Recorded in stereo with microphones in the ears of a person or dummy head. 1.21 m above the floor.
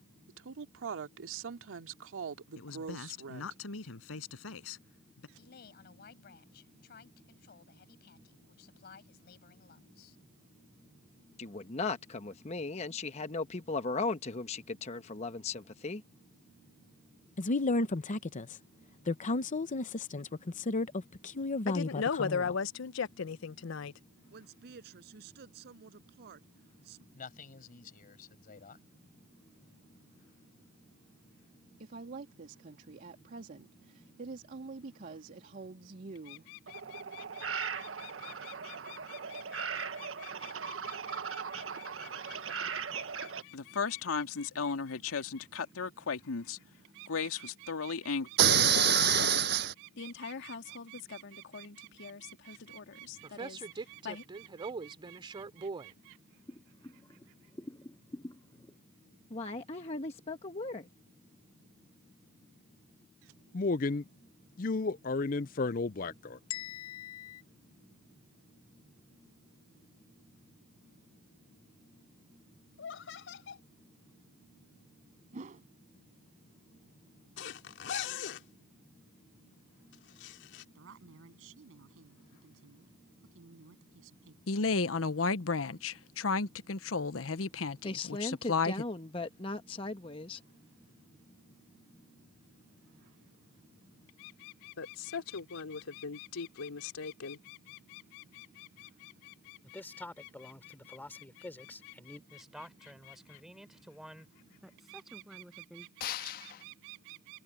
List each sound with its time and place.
0.3 s a woman speaking: 75° right (ahead or behind)
2.6 s a man speaking: 85° left
5.4 s a woman speaking: 60° left (ahead or behind)
11.4 s a man speaking: 35° left (ahead or behind)
17.4 s a woman speaking: 35° left (ahead or behind)
21.7 s a woman speaking: 70° left (ahead or behind)
24.3 s a woman speaking: 60° right (ahead or behind)
27.1 s a man speaking: 45° left (ahead or behind)
31.8 s a woman speaking: 45° right (ahead or behind)
36.7 s a bird: 70° right (ahead or behind)
43.5 s a woman speaking: 90° left
48.4 s breaking glass: 60° right (ahead or behind)
50.0 s a woman speaking: 60° left (ahead or behind)
53.2 s a woman speaking: 30° right (ahead or behind)
56.5 s boiling: 20° left (ahead or behind)
59.3 s a woman speaking: 35° left (ahead or behind)
63.5 s a man speaking: 40° left (ahead or behind)
66.5 s a bell: 70° left (ahead or behind)
72.8 s laughter: 70° left (ahead or behind)
75.3 s a whoosh: 40° right (ahead or behind)
77.4 s a zipper: 70° left (ahead or behind)
80.8 s a woman speaking: 85° right
84.5 s a woman speaking: 65° left (ahead or behind)
87.8 s a woman speaking: 30° left (ahead or behind)
94.8 s a woman speaking: 85° left
99.6 s a man speaking: 10° left (ahead or behind)
102.3 s a man speaking: 5° right (ahead or behind)
104.6 s a woman speaking: 5° right (ahead or behind)
106.0 s a gunshot: 55° left (ahead or behind)